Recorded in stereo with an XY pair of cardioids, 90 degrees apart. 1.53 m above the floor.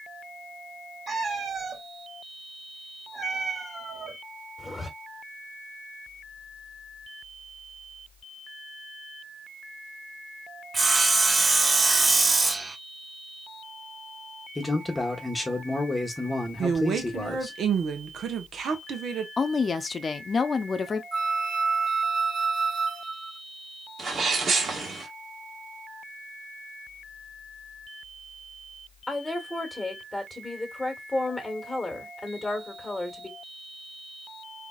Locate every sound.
1.1 s a cat meowing: 55° right, 2 m
4.6 s a zipper: 5° left, 1.7 m
10.7 s sawing: 25° right, 0.5 m
14.6 s a man speaking: 15° left, 1.2 m
16.6 s a woman speaking: 65° right, 1.1 m
19.4 s a woman speaking: 40° left, 0.7 m
21.1 s a flute: 55° right, 2 m
24.0 s a sneeze: 45° right, 1.7 m
29.1 s a woman speaking: 5° left, 1.6 m